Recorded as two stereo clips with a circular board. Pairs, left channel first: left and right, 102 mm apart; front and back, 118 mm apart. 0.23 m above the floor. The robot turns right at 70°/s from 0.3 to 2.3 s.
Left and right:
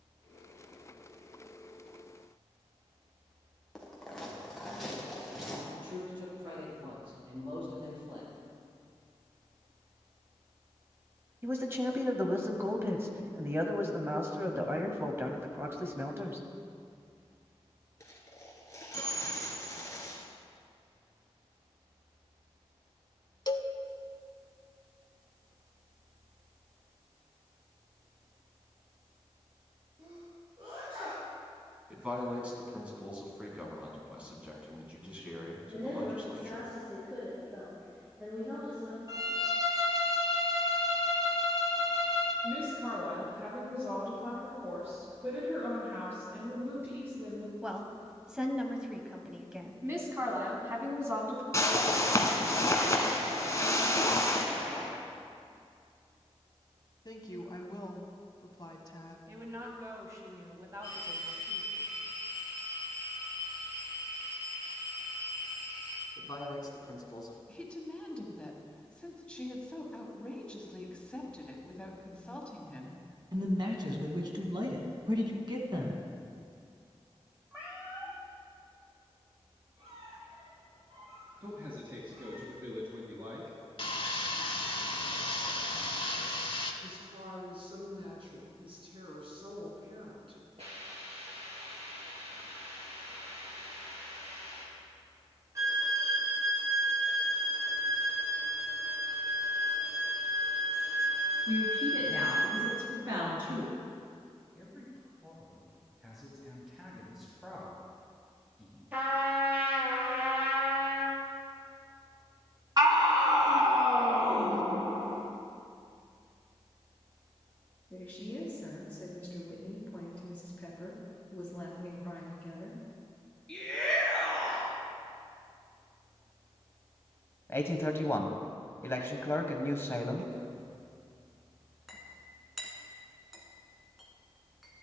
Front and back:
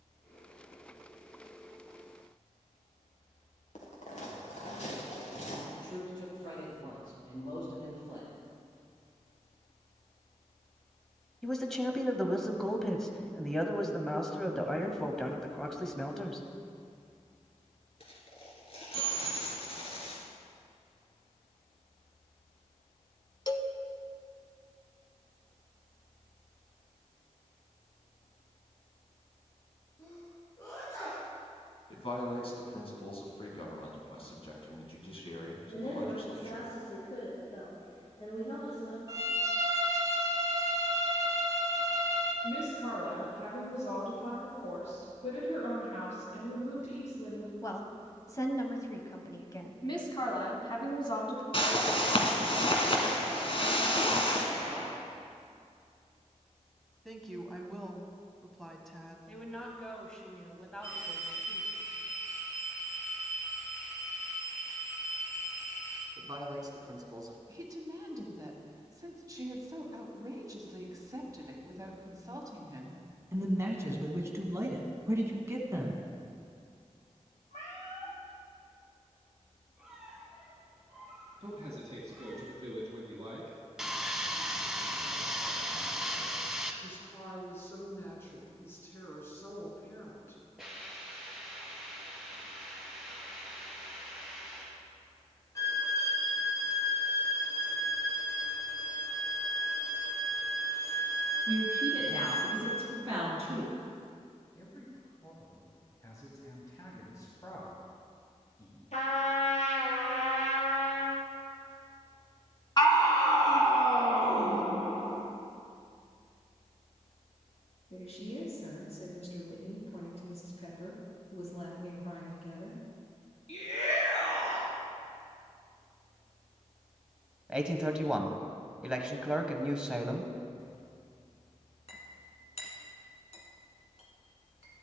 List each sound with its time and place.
3.8 s footsteps: 5° left, 3 m; by 5.6 s straight ahead, 4.5 m
5.7 s a man speaking: 50° right, 5 m
11.4 s a man speaking: 80° right, 1.1 m
18.0 s a dropped coin: 30° left, 1.8 m
23.5 s a cowbell: 45° left, 0.7 m
30.0 s a sneeze: 60° right, 3 m
31.9 s a man speaking: 15° right, 2.5 m
35.7 s a woman speaking: 15° right, 4 m
39.1 s a violin: 130° right, 1.2 m
42.4 s a woman speaking: 20° right, 4 m
47.6 s a woman speaking: 15° right, 1.1 m
49.8 s a woman speaking: 35° right, 2.0 m
51.5 s a whoosh: 35° left, 1.2 m
57.0 s a woman speaking: 85° left, 1.4 m
59.3 s a woman speaking: 80° right, 1.0 m
60.8 s a phone ringing: 65° right, 3 m
66.2 s a man speaking: 130° left, 1.7 m
67.5 s a woman speaking: 160° left, 1.6 m
73.3 s a man speaking: 120° right, 1.6 m
77.5 s a cat meowing: 15° right, 3 m
79.8 s a squeak: 95° right, 4 m
81.4 s a man speaking: 130° right, 1.8 m
83.8 s sawing: 95° left, 0.9 m
86.8 s a woman speaking: 70° right, 3 m
90.6 s a hiss: 95° right, 3.5 m
95.5 s a violin: 50° right, 2 m
101.5 s a woman speaking: 120° right, 2.5 m
104.5 s a man speaking: 5° right, 1.8 m
108.9 s a trumpet: 20° right, 2.5 m
112.8 s a scream: 45° right, 3 m
117.9 s a woman speaking: 15° left, 4 m
123.5 s a shout: 5° left, 3 m
127.5 s a man speaking: 110° left, 1.0 m
131.9 s a clink: straight ahead, 1.9 m